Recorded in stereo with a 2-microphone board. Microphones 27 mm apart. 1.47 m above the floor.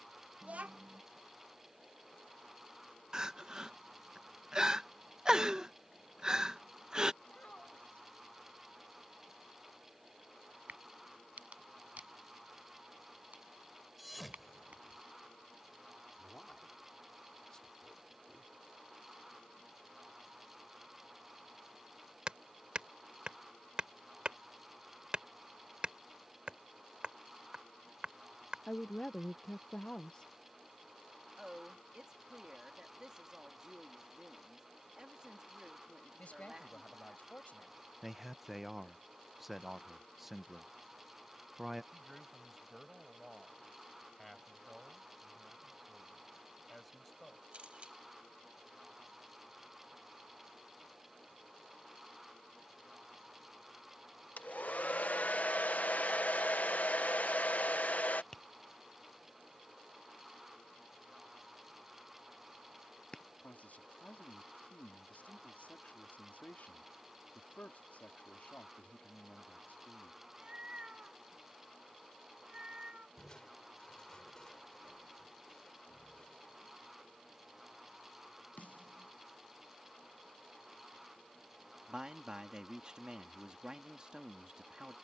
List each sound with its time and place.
0.4 s a child speaking: 60° right (ahead or behind)
3.1 s crying: 25° right (ahead or behind)
7.2 s a child speaking: 50° left (ahead or behind)
10.7 s a crack: 60° right (ahead or behind)
14.0 s a thud: centre (ahead or behind)
16.2 s a man speaking: 20° left (ahead or behind)
22.3 s hammering: 40° right (ahead or behind)
28.7 s a woman speaking: 35° left (ahead or behind)
31.4 s a woman speaking: 25° right (ahead or behind)
36.2 s a man speaking: 55° left (ahead or behind)
38.0 s a man speaking: 5° right (ahead or behind)
41.9 s a man speaking: centre (ahead or behind)
47.5 s a camera shutter: 45° right (ahead or behind)
54.4 s a hair dryer: 70° left (ahead or behind)
58.3 s tapping: 25° left (ahead or behind)
63.4 s a man speaking: 75° left (ahead or behind)
70.2 s a cat meowing: 45° right (ahead or behind)
73.2 s crushing: 25° left (ahead or behind)
78.6 s a snare drum: 75° left (ahead or behind)
81.9 s a man speaking: 30° right (ahead or behind)